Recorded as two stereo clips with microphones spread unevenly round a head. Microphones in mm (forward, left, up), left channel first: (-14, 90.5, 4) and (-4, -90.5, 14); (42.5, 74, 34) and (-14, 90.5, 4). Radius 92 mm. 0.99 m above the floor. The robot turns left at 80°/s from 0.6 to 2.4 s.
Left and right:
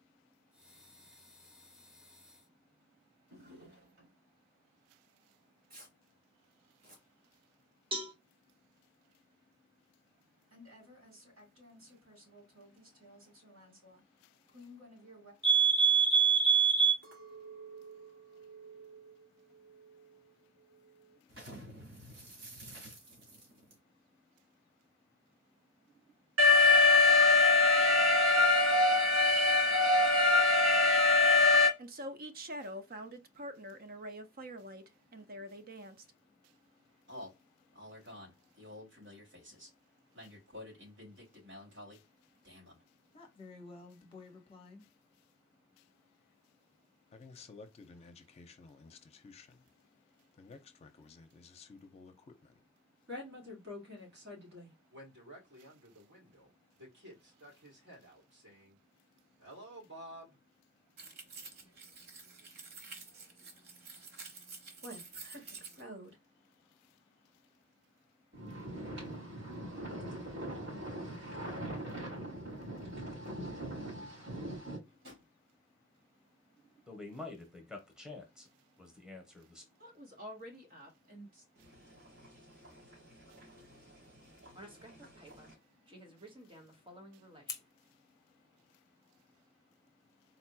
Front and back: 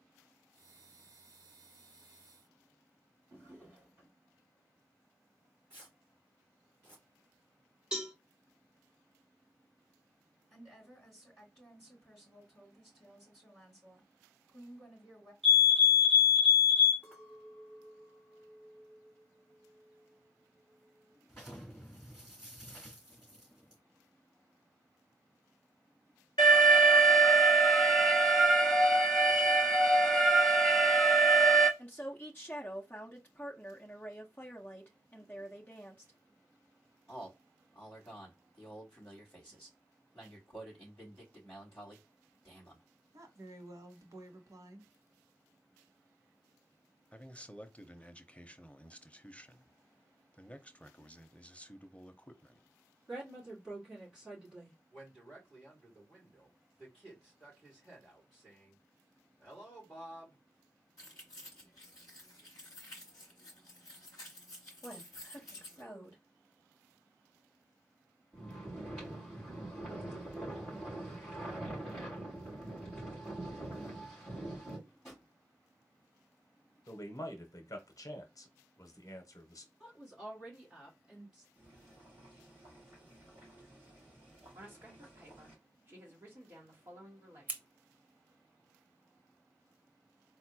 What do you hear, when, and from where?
3.3 s a drawer: 115° right, 2 m
5.7 s tearing paper: 125° right, 2 m
7.9 s a cowbell: 145° right, 1.2 m
10.5 s a woman speaking: 95° right, 3 m
15.4 s a fire alarm: 135° right, 1.8 m
17.0 s a clink: 110° right, 1.7 m
21.3 s an explosion: 85° right, 1.8 m
26.4 s an alarm: 75° right, 1.7 m
31.8 s a woman speaking: 100° right, 0.6 m
37.1 s a man speaking: 100° right, 3 m
43.1 s a woman speaking: 155° left, 1.2 m
47.1 s a man speaking: 75° left, 0.6 m
53.1 s a woman speaking: 110° right, 1.8 m
54.9 s a man speaking: 110° right, 2.5 m
61.0 s keys jangling: 50° right, 0.8 m
64.8 s a woman speaking: 100° right, 1.9 m
68.3 s snoring: 105° right, 2.5 m
74.9 s a drawer: 100° right, 3 m
76.9 s a man speaking: straight ahead, 0.9 m
79.8 s a woman speaking: 125° right, 1.5 m
81.5 s boiling: 120° right, 2.5 m
84.5 s a woman speaking: 150° right, 1.3 m
87.5 s scissors: 155° left, 0.9 m